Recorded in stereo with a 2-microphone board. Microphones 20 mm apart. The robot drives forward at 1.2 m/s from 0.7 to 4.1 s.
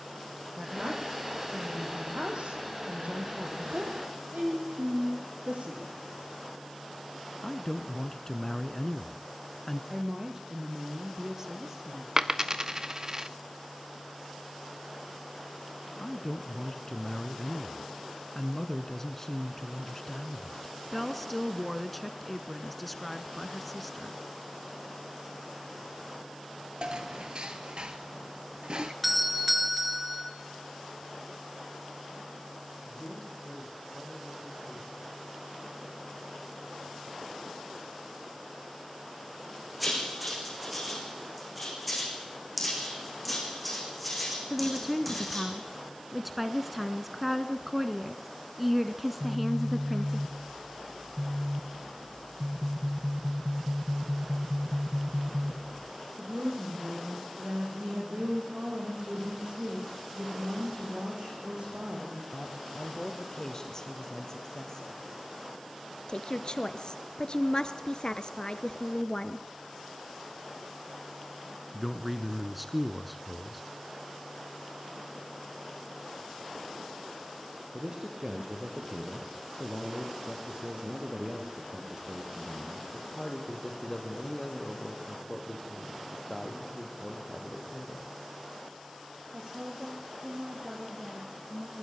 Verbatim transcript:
Atrás, para mais, and one positive, into the sea. I don't want to marry anyone, and I might in the morning be of service to you. I don't want to marry anyone, and Mother doesn't seem to understand that. Belle still wore the checked apron as described by her sister. So they returned to the palace, which by this time was crowded with courtiers, eager to kiss the hands of the princess. Suppose, my darling, that we have really fallen into a deep sleep, with none to watch or spy. But on both occasions he was unsuccessful. Take your choice, but you must be satisfied with only one. You don't read them in the school, I suppose. The district judge was at the table. The lawyers, justices, and everybody else who kept the case in mind. This party consisted of many young nobles and courtly seniors, besides his own private attendants. Bathilda could not but advance to Mother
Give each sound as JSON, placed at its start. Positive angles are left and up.
{"t": 0.6, "sound": "a woman speaking", "side_deg": -50, "distance_m": 6.5}
{"t": 7.4, "sound": "a man speaking", "side_deg": 25, "distance_m": 1.1}
{"t": 9.9, "sound": "a woman speaking", "side_deg": -25, "distance_m": 3.0}
{"t": 12.2, "sound": "a dropped coin", "side_deg": -35, "distance_m": 1.0}
{"t": 16.0, "sound": "a man speaking", "side_deg": 20, "distance_m": 1.4}
{"t": 20.9, "sound": "a woman speaking", "side_deg": 5, "distance_m": 1.3}
{"t": 26.8, "sound": "dishes clattering", "side_deg": -45, "distance_m": 1.8}
{"t": 29.0, "sound": "a doorbell", "side_deg": -10, "distance_m": 2.5}
{"t": 32.9, "sound": "a man speaking", "side_deg": 10, "distance_m": 7.5}
{"t": 39.8, "sound": "writing", "side_deg": 0, "distance_m": 7.0}
{"t": 44.5, "sound": "a woman speaking", "side_deg": -5, "distance_m": 1.1}
{"t": 49.2, "sound": "a phone buzzing", "side_deg": 25, "distance_m": 1.8}
{"t": 56.2, "sound": "a woman speaking", "side_deg": -60, "distance_m": 8.5}
{"t": 62.3, "sound": "a woman speaking", "side_deg": 30, "distance_m": 3.5}
{"t": 66.1, "sound": "a woman speaking", "side_deg": 45, "distance_m": 1.6}
{"t": 71.7, "sound": "a man speaking", "side_deg": 0, "distance_m": 1.2}
{"t": 77.7, "sound": "a man speaking", "side_deg": -35, "distance_m": 3.5}
{"t": 82.9, "sound": "a man speaking", "side_deg": 25, "distance_m": 5.0}
{"t": 89.3, "sound": "a woman speaking", "side_deg": -45, "distance_m": 4.5}